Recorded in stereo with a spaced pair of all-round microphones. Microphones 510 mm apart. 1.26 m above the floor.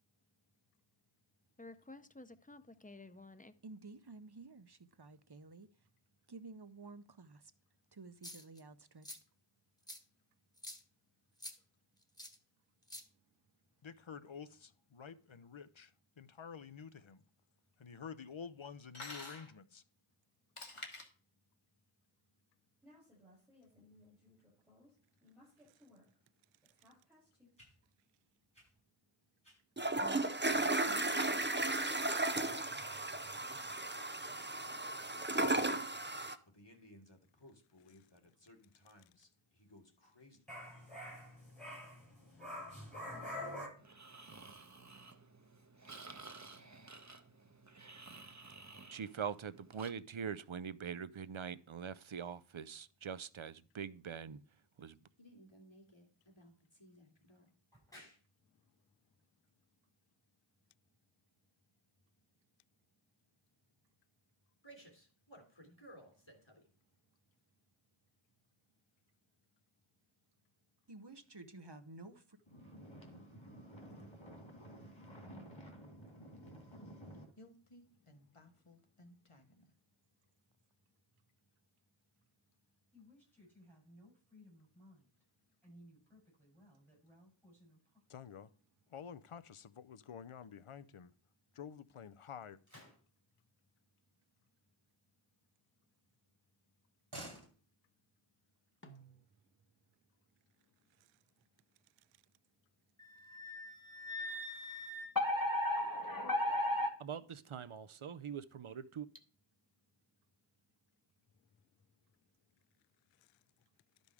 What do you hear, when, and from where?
1.6 s a woman speaking: 15° left (ahead or behind), 0.5 m
3.6 s a woman speaking: 50° right (ahead or behind), 0.6 m
8.2 s a dropped coin: 10° left (ahead or behind), 1.1 m
13.8 s a man speaking: 65° left (ahead or behind), 0.7 m
18.9 s cutlery clinking: 75° left (ahead or behind), 2.5 m
20.6 s chewing: 75° left (ahead or behind), 1.6 m
22.8 s a woman speaking: 5° right (ahead or behind), 8.5 m
27.6 s a whoosh: 10° left (ahead or behind), 6 m
29.8 s a toilet flushing: 25° right (ahead or behind), 0.5 m
36.5 s a man speaking: 55° left (ahead or behind), 1.7 m
40.5 s a dog barking: centre (ahead or behind), 7.5 m
43.8 s snoring: 35° right (ahead or behind), 0.6 m
48.9 s a man speaking: 65° right (ahead or behind), 0.5 m
55.2 s a woman speaking: 60° left (ahead or behind), 3 m
57.7 s a crack: 5° left (ahead or behind), 7.5 m
64.6 s a man speaking: 65° left (ahead or behind), 3 m
70.9 s a woman speaking: 55° right (ahead or behind), 0.8 m
72.5 s snoring: 60° left (ahead or behind), 2 m
77.4 s a woman speaking: 80° left, 1.7 m
82.9 s a woman speaking: 5° left (ahead or behind), 8.5 m
88.1 s a man speaking: 75° left (ahead or behind), 0.5 m
92.7 s a gunshot: 35° left (ahead or behind), 6.5 m
97.1 s a door slam: 45° right (ahead or behind), 2.0 m
98.8 s a snare drum: 25° left (ahead or behind), 1.0 m
103.0 s a flute: 10° left (ahead or behind), 3.5 m
105.2 s a fire alarm: 40° left (ahead or behind), 1.1 m
107.0 s a man speaking: 75° right (ahead or behind), 0.5 m
109.2 s cutlery clinking: 25° right (ahead or behind), 0.8 m